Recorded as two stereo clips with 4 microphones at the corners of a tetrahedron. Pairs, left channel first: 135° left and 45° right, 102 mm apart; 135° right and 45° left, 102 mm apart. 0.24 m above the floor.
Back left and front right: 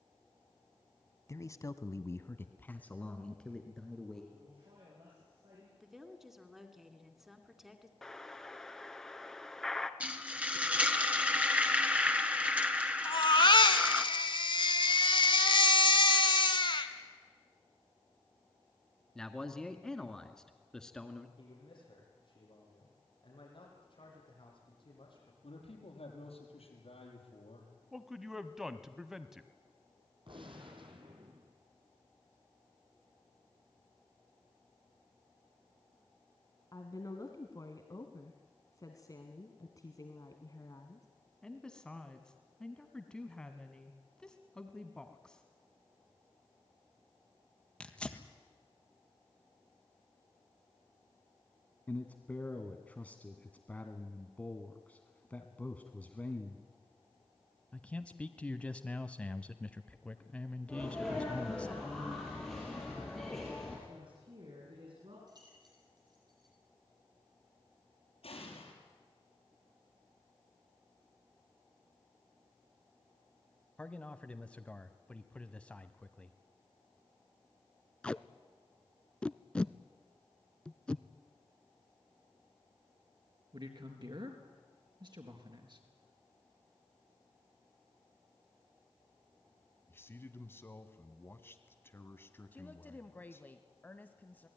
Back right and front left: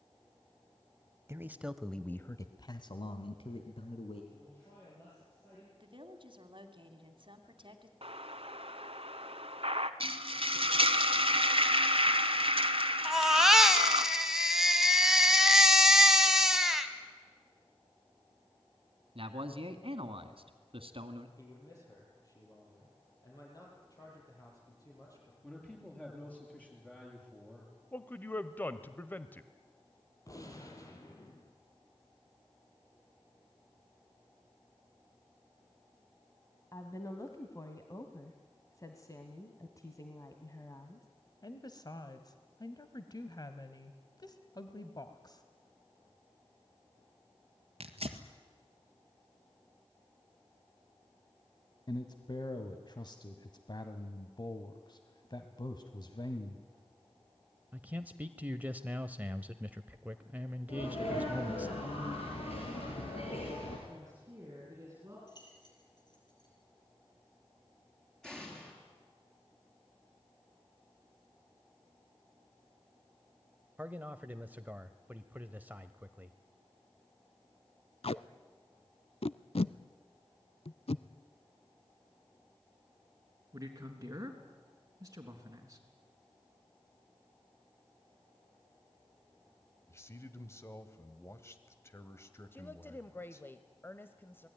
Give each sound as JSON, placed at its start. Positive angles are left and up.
{"t": 1.3, "sound": "a man speaking", "azimuth_deg": 95, "distance_m": 1.2}
{"t": 4.3, "sound": "a man speaking", "azimuth_deg": -70, "distance_m": 9.5}
{"t": 5.8, "sound": "a woman speaking", "azimuth_deg": 40, "distance_m": 2.5}
{"t": 8.0, "sound": "an explosion", "azimuth_deg": 50, "distance_m": 1.2}
{"t": 10.0, "sound": "frying", "azimuth_deg": 30, "distance_m": 1.6}
{"t": 13.1, "sound": "a baby crying", "azimuth_deg": 130, "distance_m": 1.6}
{"t": 19.1, "sound": "a man speaking", "azimuth_deg": 50, "distance_m": 2.0}
{"t": 21.4, "sound": "a man speaking", "azimuth_deg": 170, "distance_m": 8.5}
{"t": 25.4, "sound": "a man speaking", "azimuth_deg": 150, "distance_m": 7.5}
{"t": 27.9, "sound": "a man speaking", "azimuth_deg": -120, "distance_m": 1.0}
{"t": 30.3, "sound": "a gunshot", "azimuth_deg": -80, "distance_m": 3.0}
{"t": 36.7, "sound": "a woman speaking", "azimuth_deg": 180, "distance_m": 1.7}
{"t": 41.4, "sound": "a woman speaking", "azimuth_deg": -145, "distance_m": 1.5}
{"t": 47.8, "sound": "tearing paper", "azimuth_deg": 55, "distance_m": 1.6}
{"t": 51.9, "sound": "a man speaking", "azimuth_deg": -155, "distance_m": 1.5}
{"t": 57.7, "sound": "a man speaking", "azimuth_deg": 85, "distance_m": 0.9}
{"t": 60.7, "sound": "a sneeze", "azimuth_deg": -140, "distance_m": 4.5}
{"t": 63.9, "sound": "a woman speaking", "azimuth_deg": -15, "distance_m": 8.5}
{"t": 65.3, "sound": "keys jangling", "azimuth_deg": -90, "distance_m": 5.5}
{"t": 68.2, "sound": "an explosion", "azimuth_deg": 140, "distance_m": 5.5}
{"t": 73.8, "sound": "a man speaking", "azimuth_deg": 80, "distance_m": 0.9}
{"t": 78.0, "sound": "tape being pulled", "azimuth_deg": -145, "distance_m": 0.5}
{"t": 83.5, "sound": "a man speaking", "azimuth_deg": -10, "distance_m": 3.5}
{"t": 89.9, "sound": "a man speaking", "azimuth_deg": -175, "distance_m": 1.8}
{"t": 92.5, "sound": "a woman speaking", "azimuth_deg": -175, "distance_m": 1.0}